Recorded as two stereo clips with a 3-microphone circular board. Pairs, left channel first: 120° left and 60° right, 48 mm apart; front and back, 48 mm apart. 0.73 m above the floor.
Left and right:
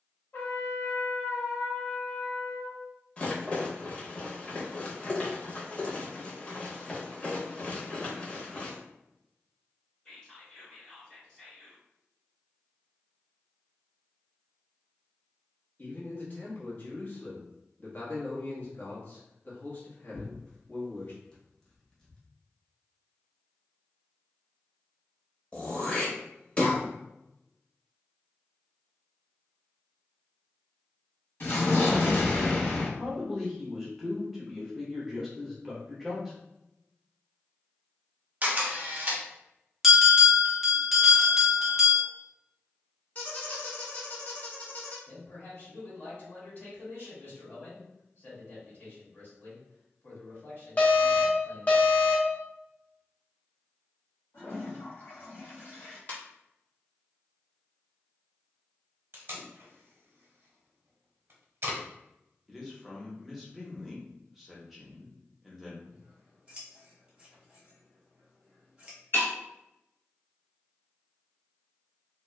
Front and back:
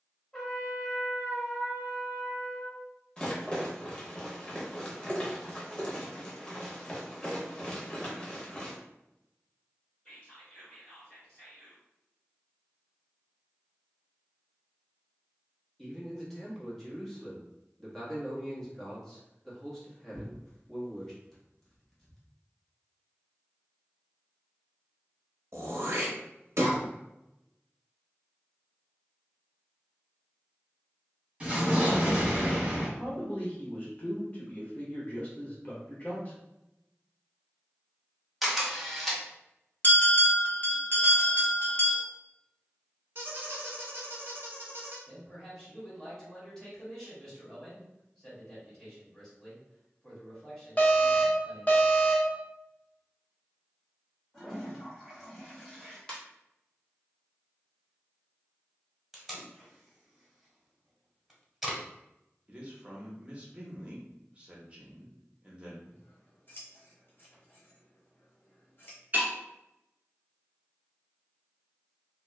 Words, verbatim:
Even in the Temple of Jerusalem, the Babylonians' gods, the host of heaven, were worshipped. Probably he was doomed to be a figure just as Doctor Johnson. "Then perhaps you would like to undertake the mission, Mister Owen," said the deputation briskly, for the reflection seemed unengaged. "It is from Miss Bingley," said Jane, and then,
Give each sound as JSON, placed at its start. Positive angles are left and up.
{"t": 0.3, "sound": "a trumpet", "azimuth_deg": 75, "distance_m": 1.3}
{"t": 3.2, "sound": "a rattle", "azimuth_deg": 65, "distance_m": 0.6}
{"t": 10.1, "sound": "whispering", "azimuth_deg": 55, "distance_m": 1.4}
{"t": 15.8, "sound": "a man speaking", "azimuth_deg": 80, "distance_m": 0.9}
{"t": 20.1, "sound": "tearing paper", "azimuth_deg": 70, "distance_m": 0.7}
{"t": 25.5, "sound": "throat clearing", "azimuth_deg": 180, "distance_m": 0.7}
{"t": 31.4, "sound": "an explosion", "azimuth_deg": 120, "distance_m": 0.9}
{"t": 33.0, "sound": "a man speaking", "azimuth_deg": 20, "distance_m": 0.8}
{"t": 38.4, "sound": "a camera shutter", "azimuth_deg": -90, "distance_m": 0.6}
{"t": 39.8, "sound": "a bell", "azimuth_deg": 25, "distance_m": 0.7}
{"t": 43.1, "sound": "a squeak", "azimuth_deg": 160, "distance_m": 0.9}
{"t": 45.1, "sound": "a man speaking", "azimuth_deg": 75, "distance_m": 1.4}
{"t": 50.8, "sound": "an alarm", "azimuth_deg": 60, "distance_m": 0.6}
{"t": 54.3, "sound": "a toilet flushing", "azimuth_deg": 85, "distance_m": 1.2}
{"t": 56.1, "sound": "a ringtone", "azimuth_deg": 70, "distance_m": 0.9}
{"t": 59.1, "sound": "tape being pulled", "azimuth_deg": -95, "distance_m": 0.8}
{"t": 62.5, "sound": "a man speaking", "azimuth_deg": -140, "distance_m": 0.8}
{"t": 65.8, "sound": "scissors", "azimuth_deg": -5, "distance_m": 0.9}
{"t": 69.1, "sound": "breaking glass", "azimuth_deg": 130, "distance_m": 1.1}